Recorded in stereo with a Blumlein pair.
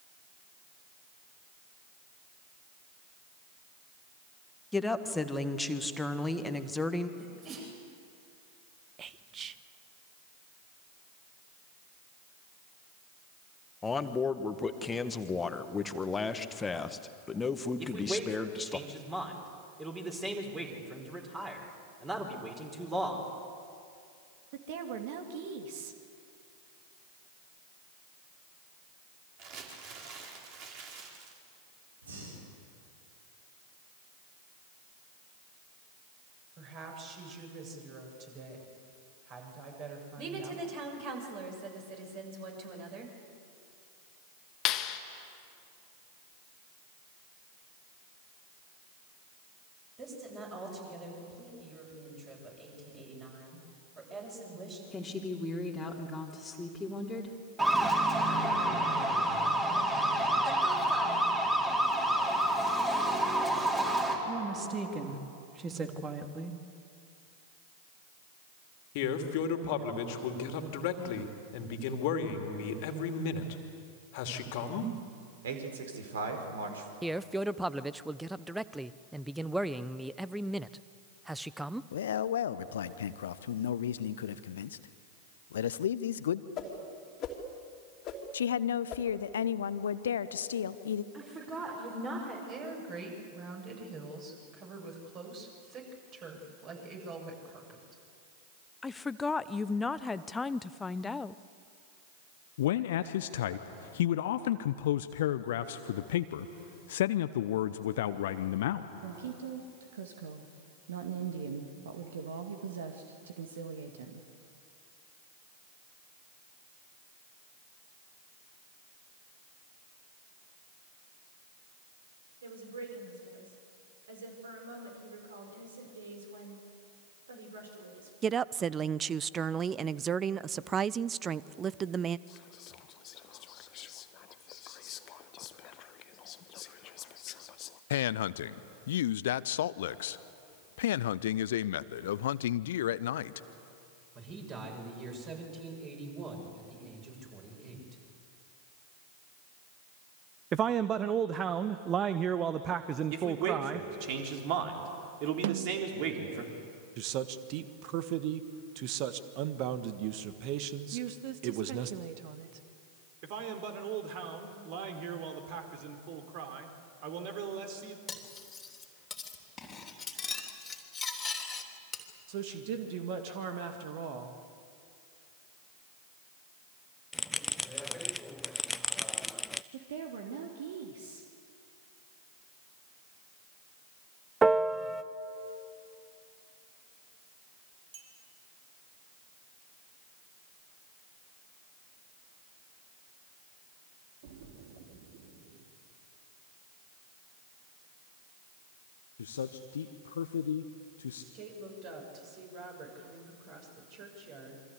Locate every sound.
4.7 s a woman speaking: 5° left, 1.8 m
7.2 s a sneeze: 30° right, 9 m
9.0 s whispering: 25° right, 1.1 m
13.8 s a man speaking: 15° left, 1.7 m
17.8 s a man speaking: 15° right, 4.5 m
24.5 s a woman speaking: 50° right, 3 m
29.4 s crumpling: 40° right, 4.5 m
32.0 s breathing: 70° right, 6 m
36.6 s a woman speaking: 35° right, 8 m
40.2 s a woman speaking: 40° right, 6.5 m
44.6 s a clap: 35° left, 1.4 m
50.0 s a woman speaking: 25° right, 8.5 m
54.9 s a woman speaking: 5° left, 3 m
57.6 s a siren: 10° right, 4.5 m
64.3 s a woman speaking: 20° right, 3 m
69.0 s a man speaking: 50° left, 3 m
75.4 s a man speaking: 65° right, 5 m
77.0 s a man speaking: 5° right, 0.8 m
81.9 s a man speaking: 60° left, 0.9 m
86.6 s a whoosh: 30° left, 3 m
88.3 s a woman speaking: 65° left, 0.9 m
91.1 s a woman speaking: 20° right, 5 m
92.5 s a woman speaking: 30° right, 7.5 m
98.8 s a woman speaking: 15° left, 0.8 m
102.6 s a man speaking: 55° left, 0.8 m
109.0 s a woman speaking: 60° right, 2 m
122.4 s a woman speaking: 70° right, 6 m
128.2 s a woman speaking: 20° right, 0.6 m
132.3 s whispering: 35° left, 1.2 m
137.9 s a man speaking: 60° left, 0.6 m
144.2 s a man speaking: 25° right, 7.5 m
150.5 s a man speaking: 25° right, 0.8 m
153.1 s a man speaking: 45° right, 4 m
155.4 s a snare drum: 55° right, 0.6 m
157.0 s a man speaking: 40° right, 1.5 m
160.9 s a woman speaking: 45° right, 2.0 m
163.2 s a man speaking: 45° right, 3.5 m
168.1 s cutlery clinking: 15° left, 3 m
172.3 s a woman speaking: 50° right, 2 m
177.1 s a bell: 5° left, 0.8 m
179.7 s a woman speaking: 60° right, 2.5 m
184.4 s a piano: 10° right, 0.7 m
187.9 s a clink: 45° right, 6 m
194.2 s a splash: 55° right, 3 m
199.2 s a man speaking: 65° left, 1.0 m
201.3 s a woman speaking: 40° right, 7 m